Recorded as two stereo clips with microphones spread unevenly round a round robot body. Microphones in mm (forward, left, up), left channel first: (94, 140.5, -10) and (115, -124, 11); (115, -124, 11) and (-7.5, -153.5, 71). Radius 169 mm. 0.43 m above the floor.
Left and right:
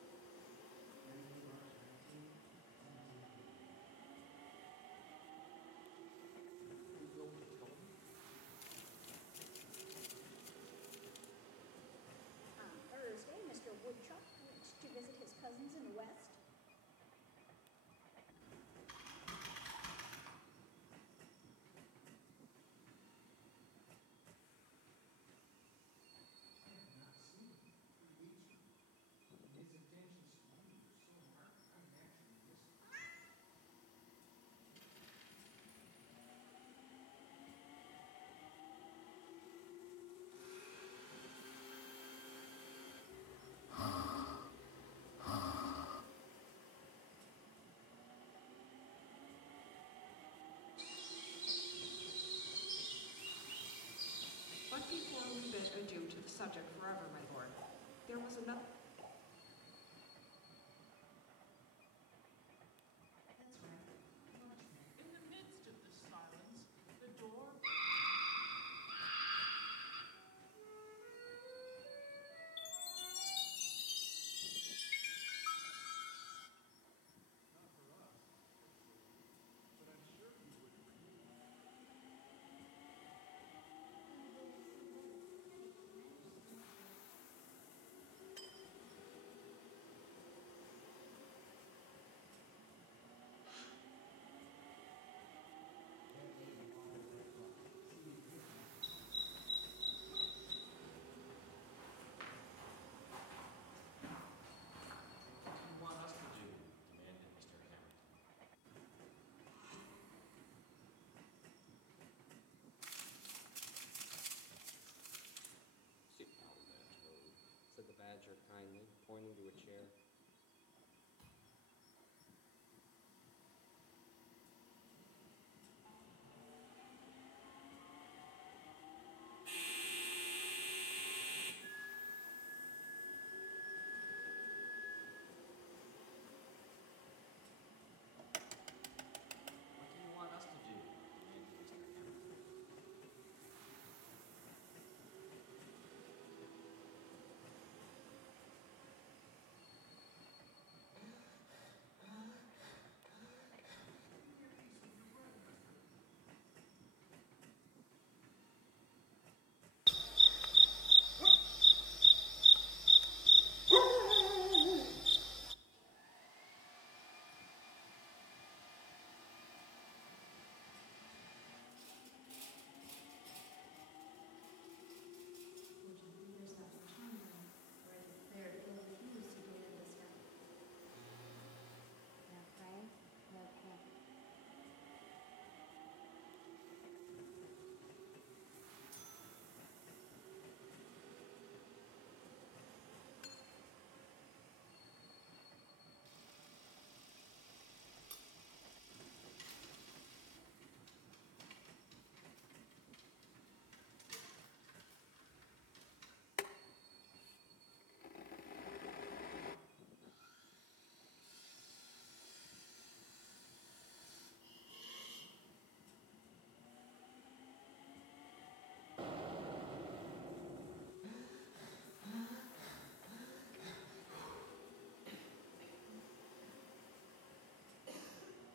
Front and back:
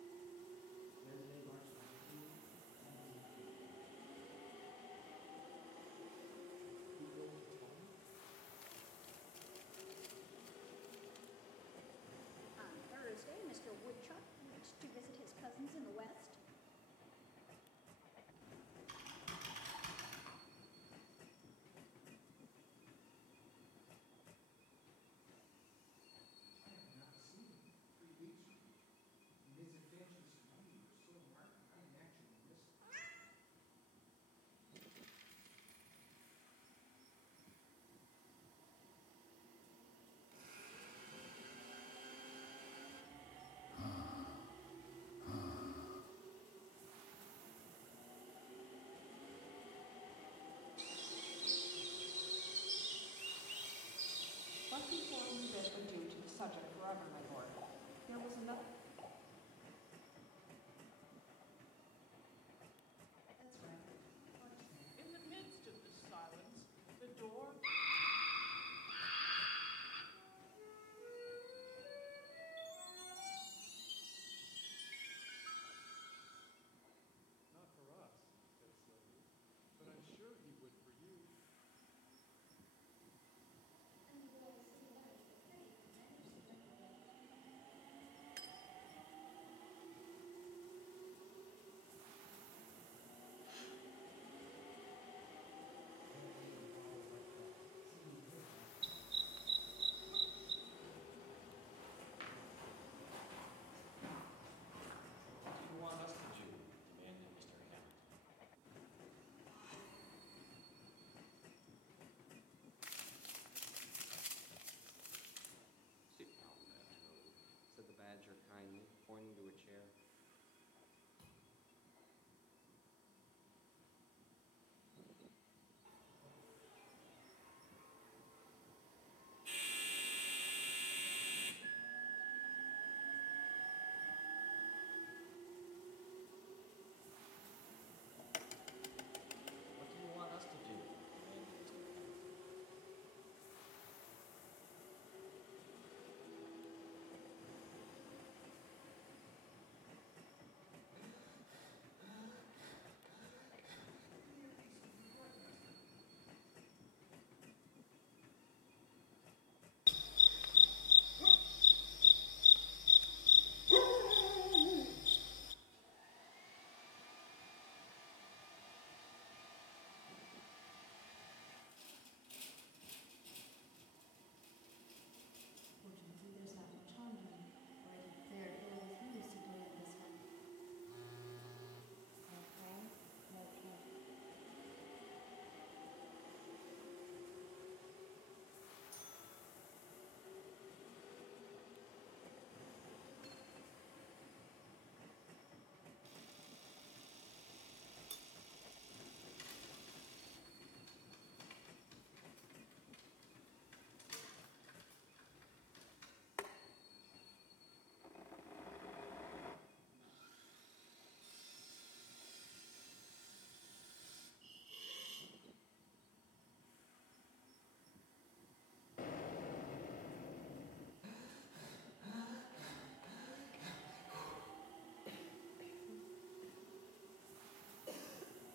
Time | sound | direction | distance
1.0 | a man speaking | 75° right | 3 m
7.0 | a man speaking | 170° left | 0.8 m
8.6 | crumpling | 45° left | 0.6 m
12.6 | a woman speaking | 40° right | 1.2 m
18.3 | typing on a keyboard | 140° right | 3.5 m
20.3 | tapping | 45° right | 2 m
26.6 | a man speaking | 80° right | 5 m
32.8 | a cat meowing | 145° right | 1.1 m
34.8 | a dropped coin | 160° right | 2.0 m
40.3 | a blender | 170° right | 1.4 m
43.1 | breathing | 65° left | 0.6 m
50.8 | a bird | 130° right | 1.5 m
54.7 | a woman speaking | 120° left | 1.4 m
57.6 | a pop | 55° right | 3 m
63.4 | a woman speaking | 50° right | 3 m
65.0 | a woman speaking | 55° right | 2 m
67.6 | a scream | 65° right | 3 m
70.1 | a flute | 130° right | 6.5 m
72.6 | a chime | 125° left | 0.5 m
77.5 | a man speaking | 55° right | 1.2 m
84.1 | a woman speaking | 145° right | 3 m
88.4 | cutlery clinking | 160° right | 0.7 m
93.4 | a gasp | 95° right | 4.5 m
96.1 | a man speaking | 135° right | 5.5 m
98.8 | a dog barking | 120° right | 1.2 m
100.7 | footsteps | 130° right | 6.5 m
105.4 | a man speaking | 120° right | 3 m
109.5 | dishes clattering | 60° right | 2.5 m
112.8 | crumpling | 75° right | 2.0 m
116.1 | a man speaking | 65° left | 0.8 m
121.2 | a thud | 115° right | 6.5 m
125.8 | a bell | 125° right | 1.9 m
131.6 | a flute | 105° right | 3 m
138.2 | a crack | 20° right | 0.6 m
139.8 | a man speaking | 100° right | 1.8 m
146.2 | a guitar | 135° right | 5.5 m
150.9 | breathing | 165° right | 1.5 m
154.2 | a man speaking | 125° right | 3.5 m
159.9 | a dog barking | 5° left | 0.6 m
165.6 | a hair dryer | 125° right | 6 m
171.7 | a rattle | 70° right | 3 m
175.8 | a woman speaking | 85° right | 4 m
180.8 | a phone buzzing | 90° right | 1.2 m
182.2 | a woman speaking | 145° left | 0.8 m
188.9 | a bell | 95° right | 4 m
193.2 | cutlery clinking | 110° left | 0.6 m
196.1 | a camera shutter | 130° right | 1.0 m
199.4 | a crack | 55° right | 3.5 m
206.4 | boiling | 50° left | 0.5 m
209.9 | sawing | 155° right | 1.0 m
214.4 | a hiss | 145° right | 2 m
219.0 | an explosion | 10° right | 0.6 m
221.0 | breathing | 155° right | 2.5 m
225.1 | a cough | 85° right | 2.0 m